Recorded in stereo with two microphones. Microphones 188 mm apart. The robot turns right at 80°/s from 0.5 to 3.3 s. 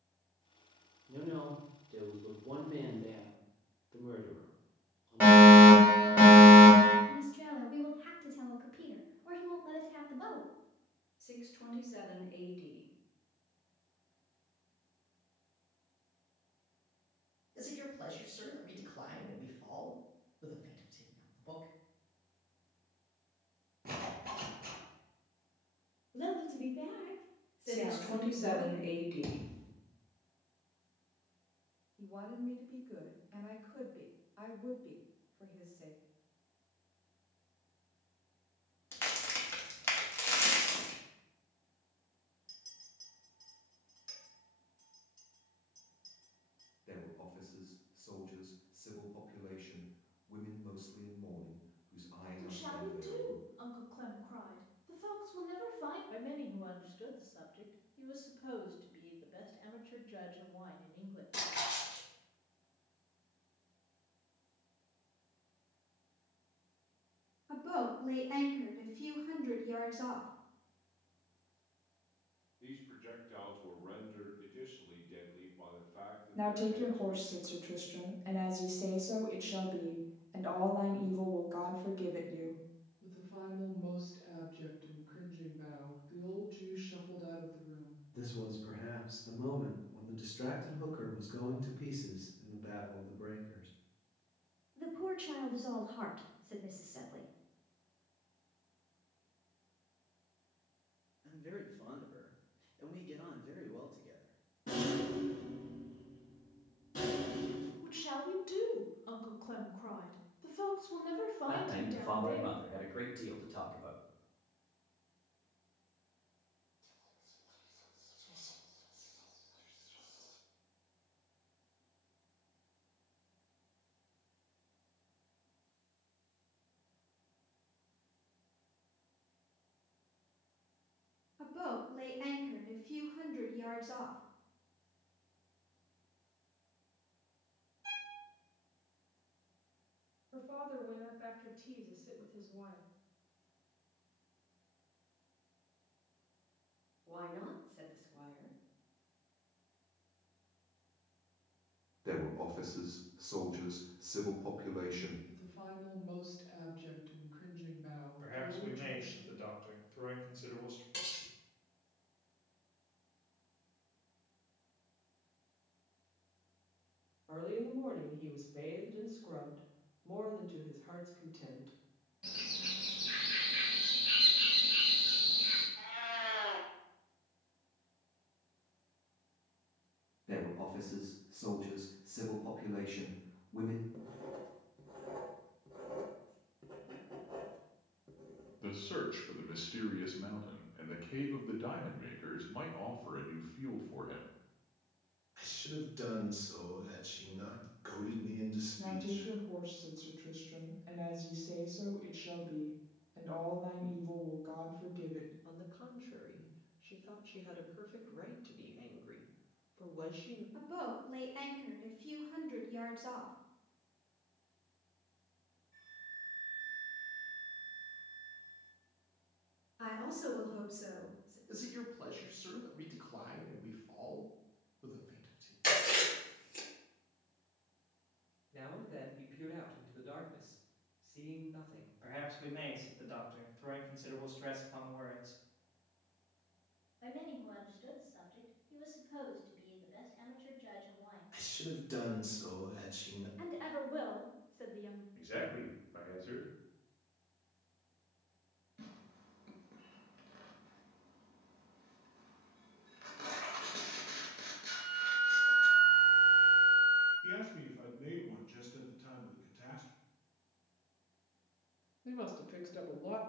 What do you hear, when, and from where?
1.1 s a woman speaking: 20° right (ahead or behind), 0.5 m; by 5.7 s 20° left (ahead or behind), 0.5 m
5.2 s a fire alarm: 10° right (ahead or behind), 1.1 m
7.1 s a woman speaking: centre (ahead or behind), 1.0 m
11.2 s a woman speaking: 65° left (ahead or behind), 0.9 m
17.6 s a man speaking: 50° left (ahead or behind), 1.9 m
23.9 s a zipper: 55° right (ahead or behind), 0.6 m
26.1 s a woman speaking: 40° left (ahead or behind), 0.7 m
27.7 s a woman speaking: 60° left (ahead or behind), 1.0 m
29.2 s a thud: 15° right (ahead or behind), 0.8 m
32.0 s a woman speaking: 10° right (ahead or behind), 0.8 m
38.9 s a crack: 10° left (ahead or behind), 0.5 m
42.5 s a clink: 20° right (ahead or behind), 1.4 m
46.9 s a man speaking: 50° left (ahead or behind), 0.7 m
52.4 s a woman speaking: 35° left (ahead or behind), 1.8 m
56.1 s a woman speaking: 50° left (ahead or behind), 0.6 m
61.3 s a splash: 65° left (ahead or behind), 0.7 m
67.5 s a woman speaking: 15° right (ahead or behind), 0.6 m
72.6 s a man speaking: 30° left (ahead or behind), 1.7 m
76.3 s a woman speaking: 15° right (ahead or behind), 0.8 m
83.0 s a woman speaking: 55° left (ahead or behind), 1.1 m
88.1 s a man speaking: 60° left (ahead or behind), 0.6 m
94.8 s a woman speaking: 5° right (ahead or behind), 0.8 m
101.2 s a man speaking: 65° left (ahead or behind), 1.4 m
104.7 s a rattle: 45° left (ahead or behind), 1.0 m
107.8 s a woman speaking: 50° left (ahead or behind), 0.6 m
111.5 s a man speaking: 25° left (ahead or behind), 1.9 m
116.8 s whispering: 15° left (ahead or behind), 1.8 m
131.4 s a woman speaking: centre (ahead or behind), 0.5 m
137.8 s a violin: 20° right (ahead or behind), 0.6 m
140.3 s a woman speaking: 50° right (ahead or behind), 0.8 m
147.1 s a woman speaking: 5° right (ahead or behind), 1.4 m
152.1 s a man speaking: 20° right (ahead or behind), 0.6 m
155.3 s a woman speaking: 70° left (ahead or behind), 1.7 m
158.2 s a man speaking: 50° left (ahead or behind), 1.0 m
160.9 s cutlery clinking: 60° left (ahead or behind), 1.1 m
167.3 s a woman speaking: 30° left (ahead or behind), 1.2 m
172.2 s a bird: 5° right (ahead or behind), 1.0 m
175.8 s a cat meowing: 50° left (ahead or behind), 0.5 m
180.3 s a man speaking: 75° left (ahead or behind), 1.3 m
183.9 s writing: 25° right (ahead or behind), 0.5 m
188.6 s a man speaking: 25° left (ahead or behind), 0.7 m
195.4 s a man speaking: 15° right (ahead or behind), 1.1 m
198.8 s a woman speaking: 15° right (ahead or behind), 0.8 m
205.4 s a woman speaking: 65° left (ahead or behind), 1.3 m
210.5 s a woman speaking: 30° right (ahead or behind), 0.5 m
215.7 s a flute: 10° left (ahead or behind), 1.6 m
219.8 s a woman speaking: 65° left (ahead or behind), 1.8 m
221.5 s a man speaking: 10° right (ahead or behind), 0.9 m
225.6 s chewing: 50° left (ahead or behind), 0.9 m
228.5 s a man speaking: 80° left, 1.3 m
232.0 s a man speaking: 15° right (ahead or behind), 1.5 m
237.0 s a woman speaking: 70° left (ahead or behind), 1.8 m
241.3 s a man speaking: 15° left (ahead or behind), 0.8 m
243.4 s a woman speaking: 10° left (ahead or behind), 0.7 m
245.2 s a man speaking: 80° left, 1.1 m
248.8 s tearing paper: 60° right (ahead or behind), 0.5 m
254.7 s a flute: 45° left (ahead or behind), 1.3 m
257.2 s a man speaking: 50° left (ahead or behind), 1.8 m
262.1 s a woman speaking: 50° left (ahead or behind), 0.5 m